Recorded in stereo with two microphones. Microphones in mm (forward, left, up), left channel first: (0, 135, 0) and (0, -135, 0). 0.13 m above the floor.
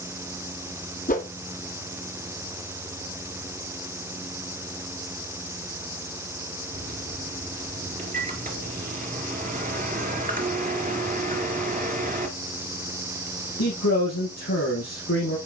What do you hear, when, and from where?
1.1 s a whoosh: 30° left (ahead or behind), 0.9 m
6.7 s a microwave: 30° right (ahead or behind), 1.5 m
13.6 s a man speaking: 65° left (ahead or behind), 4.5 m